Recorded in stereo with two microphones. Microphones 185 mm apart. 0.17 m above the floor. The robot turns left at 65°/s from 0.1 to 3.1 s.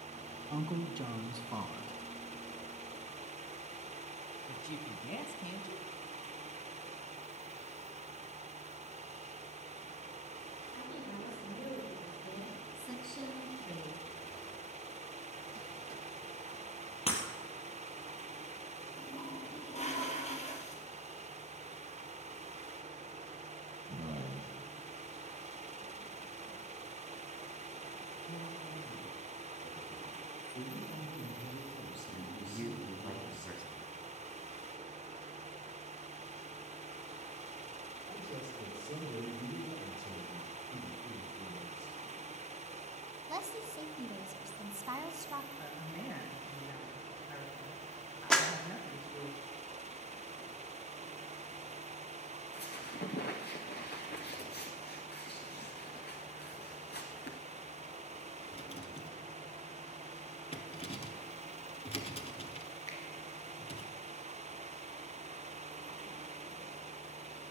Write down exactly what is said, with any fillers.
Uncle John's farm. But you can guess, can't you? I think I was familiar with it. Section three. You like research. I just get somewhere you until Leslie Safety Razors and Spiral Stock. A man, you know, I have nothing to do.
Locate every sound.
0.5 s a man speaking: 25° right (ahead or behind), 1.0 m; by 1.9 s 10° right (ahead or behind), 1.0 m
4.5 s a man speaking: 45° left (ahead or behind), 1.5 m
10.7 s a woman speaking: 80° left, 7.5 m
12.8 s a woman speaking: centre (ahead or behind), 2.5 m
17.1 s breaking glass: 30° left (ahead or behind), 2.5 m
19.0 s a toilet flushing: 35° left (ahead or behind), 2 m
23.9 s a man speaking: 35° right (ahead or behind), 2 m
28.3 s a man speaking: 75° left (ahead or behind), 4.5 m
32.5 s a man speaking: 5° right (ahead or behind), 1.2 m
38.1 s a man speaking: 35° right (ahead or behind), 6.5 m
43.3 s a woman speaking: 20° right (ahead or behind), 1.1 m
45.6 s a man speaking: 10° left (ahead or behind), 1.9 m
48.3 s a clap: 5° left (ahead or behind), 2 m
52.5 s a squeak: 60° left (ahead or behind), 2.0 m
58.5 s a rattle: 30° left (ahead or behind), 1.4 m
62.9 s a finger snap: 15° left (ahead or behind), 3 m